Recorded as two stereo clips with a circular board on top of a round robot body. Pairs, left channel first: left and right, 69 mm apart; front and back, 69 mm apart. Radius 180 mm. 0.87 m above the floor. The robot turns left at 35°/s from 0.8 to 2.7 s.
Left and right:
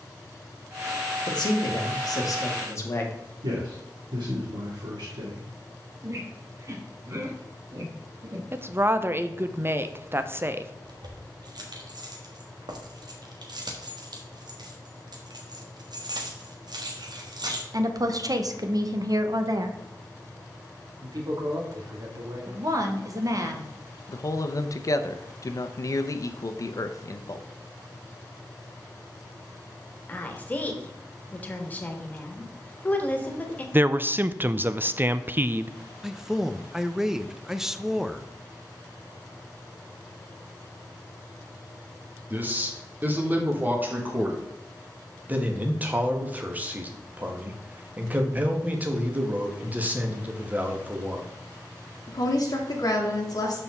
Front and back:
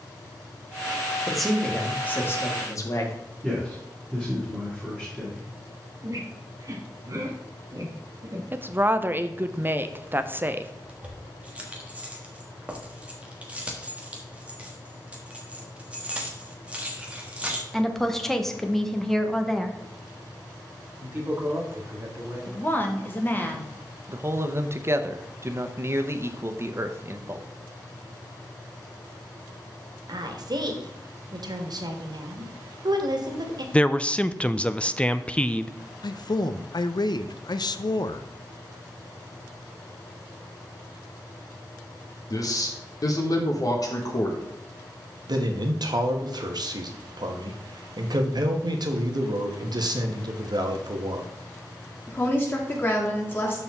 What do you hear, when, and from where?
1.3 s a man speaking: 95° left, 2 m; by 3.1 s 45° left, 2 m
3.4 s a man speaking: 95° right, 2.5 m
6.0 s a squeak: 135° right, 1.5 m
8.5 s a woman speaking: 130° right, 0.9 m
10.8 s keys jangling: 105° right, 1.5 m
17.7 s a woman speaking: 85° right, 1.2 m
21.0 s a man speaking: 120° right, 2 m
22.5 s a woman speaking: 60° right, 1.9 m
24.1 s a man speaking: 130° left, 0.9 m
30.1 s a woman speaking: 160° left, 1.5 m
33.7 s a man speaking: 60° right, 0.6 m
36.0 s a man speaking: 5° right, 0.7 m
42.3 s a man speaking: 25° right, 1.7 m
45.3 s a man speaking: 155° right, 1.2 m
52.1 s a woman speaking: 60° left, 2.5 m